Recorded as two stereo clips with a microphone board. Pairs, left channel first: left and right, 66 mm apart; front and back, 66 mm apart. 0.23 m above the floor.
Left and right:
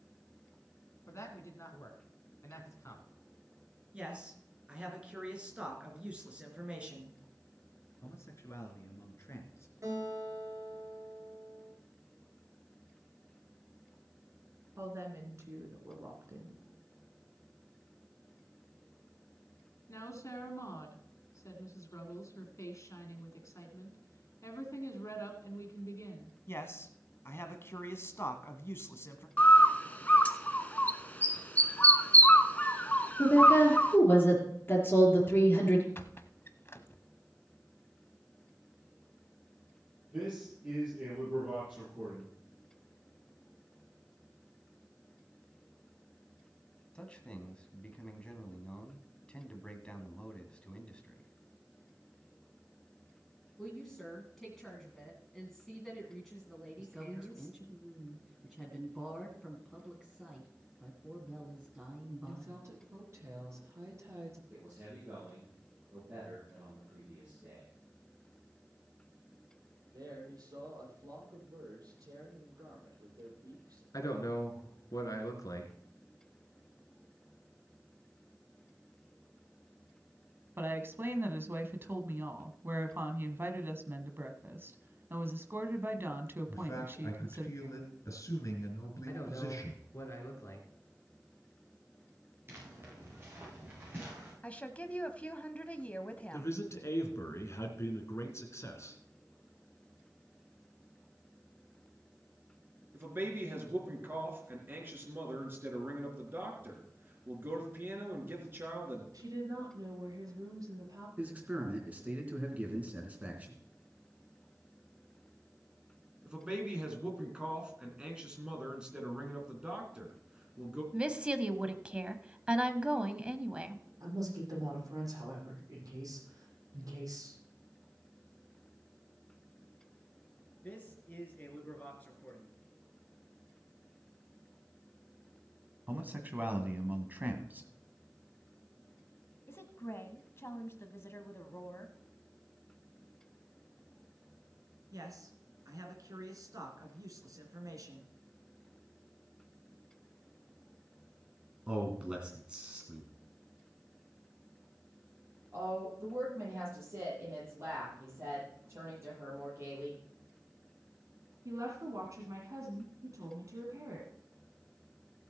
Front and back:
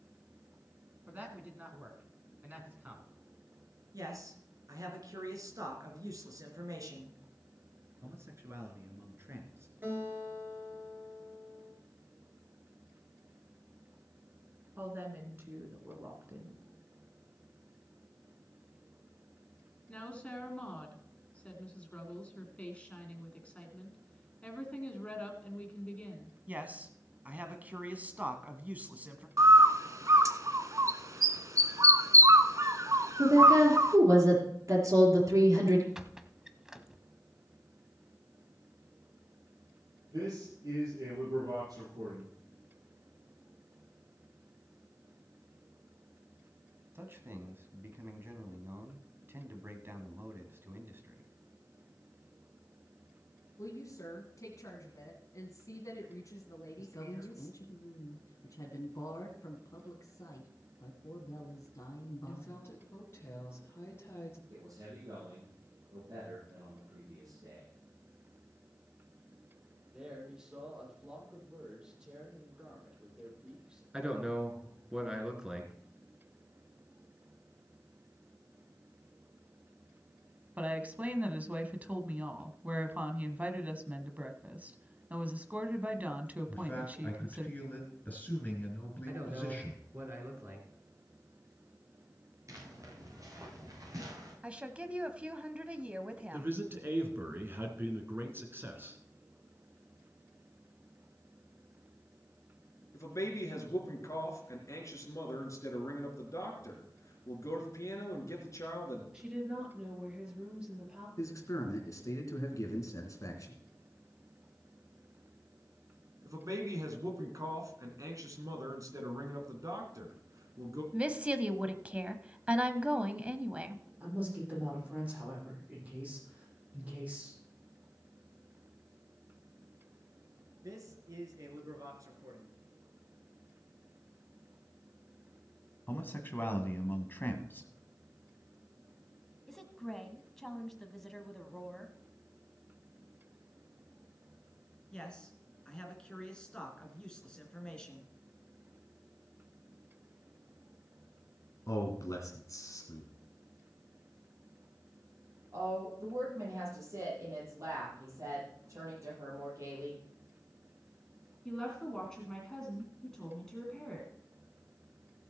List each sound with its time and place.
1.1 s a man speaking: 120° left, 2.5 m
3.9 s a man speaking: 160° right, 3.5 m
8.0 s a man speaking: 135° left, 2.5 m
9.8 s a guitar: 125° right, 4.5 m
14.8 s a woman speaking: 125° right, 3 m
19.9 s a woman speaking: 65° left, 2.5 m
26.5 s a man speaking: 120° left, 1.4 m
29.4 s a bird: 155° left, 1.0 m
33.2 s a woman speaking: 150° left, 4 m
36.0 s a squeak: 105° left, 0.7 m
40.1 s a man speaking: 155° right, 7.5 m
47.0 s a man speaking: 155° left, 1.6 m
53.6 s a woman speaking: 5° left, 2 m
56.8 s a woman speaking: 10° right, 2 m
62.3 s a woman speaking: 50° right, 3.5 m
64.5 s a man speaking: 150° right, 8.5 m
69.9 s a man speaking: 105° right, 6.5 m
73.9 s a man speaking: 100° left, 2.5 m
80.6 s a woman speaking: 125° right, 1.3 m
86.5 s a man speaking: 65° left, 3 m
89.1 s a man speaking: 135° left, 4 m
92.5 s footsteps: 140° right, 7.5 m; by 94.3 s 150° right, 9 m
94.4 s a woman speaking: 130° left, 1.0 m
96.3 s a man speaking: 125° left, 2.5 m
102.9 s a man speaking: 35° right, 4 m
109.1 s a woman speaking: 110° right, 5.5 m
111.2 s a man speaking: 25° right, 3 m
116.2 s a man speaking: 165° right, 3 m
120.9 s a woman speaking: 140° right, 1.0 m
124.0 s a woman speaking: 115° right, 8.5 m
130.6 s a man speaking: 155° left, 3.5 m
135.9 s a man speaking: 45° right, 1.8 m
139.5 s a woman speaking: 80° left, 1.3 m
144.9 s a man speaking: 75° right, 2.5 m
151.7 s a man speaking: 15° right, 1.8 m
155.5 s a woman speaking: 135° right, 8 m
161.4 s a woman speaking: 80° right, 2.5 m